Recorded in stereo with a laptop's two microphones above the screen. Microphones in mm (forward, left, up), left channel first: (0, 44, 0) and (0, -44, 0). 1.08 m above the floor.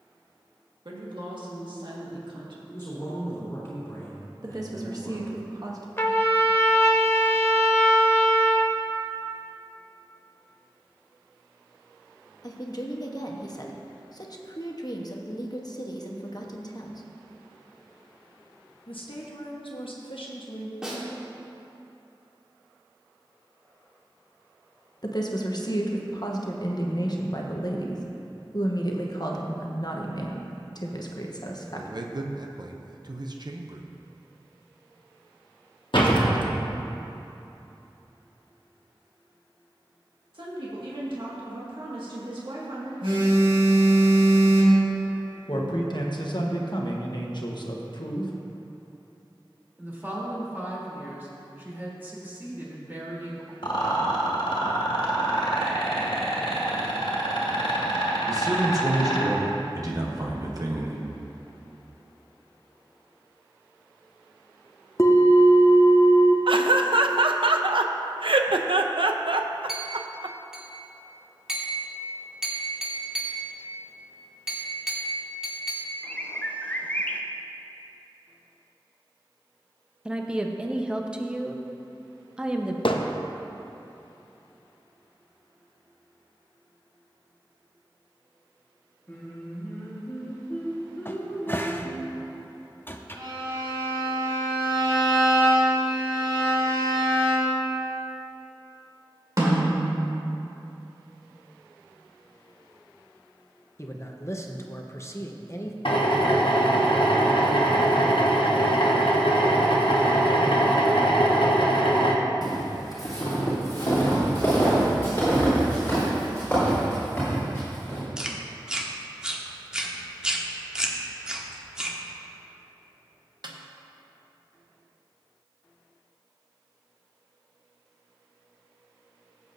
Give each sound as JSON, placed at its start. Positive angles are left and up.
{"t": 0.8, "sound": "a woman speaking", "side_deg": -60, "distance_m": 1.7}
{"t": 2.7, "sound": "a man speaking", "side_deg": 30, "distance_m": 3.5}
{"t": 4.4, "sound": "a woman speaking", "side_deg": -45, "distance_m": 1.0}
{"t": 6.0, "sound": "a trumpet", "side_deg": 25, "distance_m": 0.8}
{"t": 12.4, "sound": "a woman speaking", "side_deg": 45, "distance_m": 1.0}
{"t": 18.9, "sound": "a woman speaking", "side_deg": 80, "distance_m": 1.1}
{"t": 20.8, "sound": "a snare drum", "side_deg": -10, "distance_m": 1.5}
{"t": 25.0, "sound": "a woman speaking", "side_deg": 50, "distance_m": 0.9}
{"t": 31.8, "sound": "a man speaking", "side_deg": -50, "distance_m": 0.5}
{"t": 35.9, "sound": "a door slam", "side_deg": 70, "distance_m": 1.2}
{"t": 40.3, "sound": "a woman speaking", "side_deg": -65, "distance_m": 1.7}
{"t": 43.0, "sound": "a phone buzzing", "side_deg": -85, "distance_m": 3.5}
{"t": 45.5, "sound": "a man speaking", "side_deg": 55, "distance_m": 1.2}
{"t": 49.8, "sound": "a woman speaking", "side_deg": -25, "distance_m": 3.0}
{"t": 53.6, "sound": "a rattle", "side_deg": 75, "distance_m": 1.9}
{"t": 58.3, "sound": "a man speaking", "side_deg": -40, "distance_m": 1.0}
{"t": 65.0, "sound": "a bell", "side_deg": 35, "distance_m": 0.6}
{"t": 66.5, "sound": "laughter", "side_deg": -70, "distance_m": 0.5}
{"t": 69.7, "sound": "a clink", "side_deg": -5, "distance_m": 2.0}
{"t": 76.0, "sound": "a bird", "side_deg": 20, "distance_m": 0.5}
{"t": 80.0, "sound": "a woman speaking", "side_deg": -10, "distance_m": 0.9}
{"t": 82.8, "sound": "hammering", "side_deg": 75, "distance_m": 0.6}
{"t": 89.1, "sound": "singing", "side_deg": 25, "distance_m": 1.4}
{"t": 91.0, "sound": "a cupboard door", "side_deg": 25, "distance_m": 0.5}
{"t": 93.2, "sound": "a violin", "side_deg": -70, "distance_m": 3.0}
{"t": 99.4, "sound": "a snare drum", "side_deg": -40, "distance_m": 2.0}
{"t": 103.8, "sound": "a man speaking", "side_deg": 30, "distance_m": 0.9}
{"t": 105.8, "sound": "a drill", "side_deg": 70, "distance_m": 1.1}
{"t": 112.4, "sound": "footsteps", "side_deg": 50, "distance_m": 1.9}
{"t": 118.2, "sound": "chewing", "side_deg": -10, "distance_m": 1.2}
{"t": 123.4, "sound": "a snare drum", "side_deg": -55, "distance_m": 1.0}